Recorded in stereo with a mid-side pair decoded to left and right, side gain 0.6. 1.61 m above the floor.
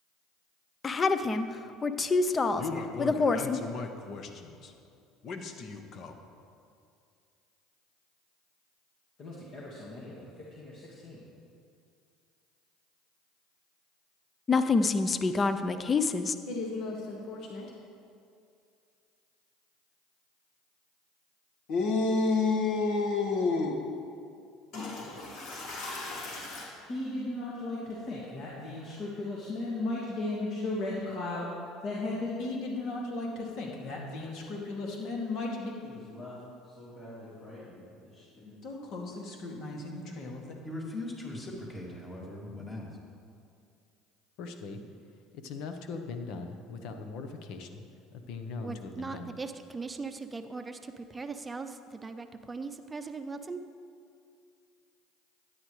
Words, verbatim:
Ahead of him were two stalls You're not with a horse. Answer my questions. Whence do you come? There must be ever so many of them, fifteen or sixteen. Nothing seems to be gone from the cases. It is most unfortunate. Ooh. He did not like to think that the unscrupulous men might damage the red cloud that had been. He did not like to think that the unscrupulous men might. He was left so badly frightened that the student, still closely scrutinizing the trail of the. He refused to reciprocate, however, when asked. Firstly, it's enough to have been done without the mortification of being known Were to have been not done. The district commissioners who gave orders to prepare the cells the direct appointees of President Wilson?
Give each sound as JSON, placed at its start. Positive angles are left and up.
{"t": 0.8, "sound": "a woman speaking", "azimuth_deg": 25, "distance_m": 0.7}
{"t": 2.6, "sound": "a man speaking", "azimuth_deg": 50, "distance_m": 1.2}
{"t": 9.2, "sound": "a man speaking", "azimuth_deg": 50, "distance_m": 1.8}
{"t": 14.5, "sound": "a woman speaking", "azimuth_deg": 25, "distance_m": 0.5}
{"t": 16.4, "sound": "a woman speaking", "azimuth_deg": 60, "distance_m": 1.2}
{"t": 21.7, "sound": "a shout", "azimuth_deg": 65, "distance_m": 1.7}
{"t": 24.7, "sound": "a toilet flushing", "azimuth_deg": 60, "distance_m": 2.5}
{"t": 26.9, "sound": "a man speaking", "azimuth_deg": 50, "distance_m": 2.5}
{"t": 32.4, "sound": "a man speaking", "azimuth_deg": 65, "distance_m": 2.5}
{"t": 35.8, "sound": "a man speaking", "azimuth_deg": 40, "distance_m": 3.0}
{"t": 38.6, "sound": "a woman speaking", "azimuth_deg": 55, "distance_m": 2.5}
{"t": 40.6, "sound": "a man speaking", "azimuth_deg": 20, "distance_m": 2.5}
{"t": 44.4, "sound": "a man speaking", "azimuth_deg": 70, "distance_m": 1.0}
{"t": 48.6, "sound": "a woman speaking", "azimuth_deg": -20, "distance_m": 0.7}